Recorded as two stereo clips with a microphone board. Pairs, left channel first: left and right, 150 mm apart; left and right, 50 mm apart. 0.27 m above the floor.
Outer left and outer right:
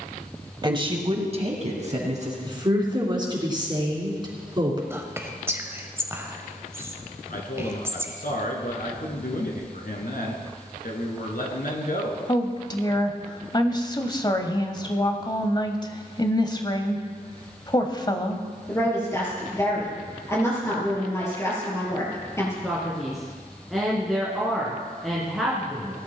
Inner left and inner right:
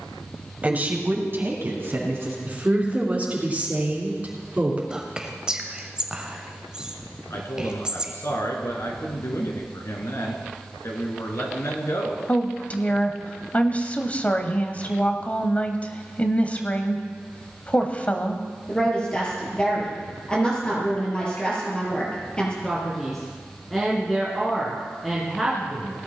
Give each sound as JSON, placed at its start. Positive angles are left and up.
{"t": 0.6, "sound": "a woman speaking", "side_deg": -30, "distance_m": 1.7}
{"t": 2.5, "sound": "a woman speaking", "side_deg": -30, "distance_m": 3.5}
{"t": 4.9, "sound": "whispering", "side_deg": -15, "distance_m": 1.4}
{"t": 7.3, "sound": "a man speaking", "side_deg": 70, "distance_m": 3.0}
{"t": 12.3, "sound": "a woman speaking", "side_deg": 30, "distance_m": 1.2}
{"t": 18.7, "sound": "a woman speaking", "side_deg": 20, "distance_m": 6.0}
{"t": 22.6, "sound": "a man speaking", "side_deg": 0, "distance_m": 2.5}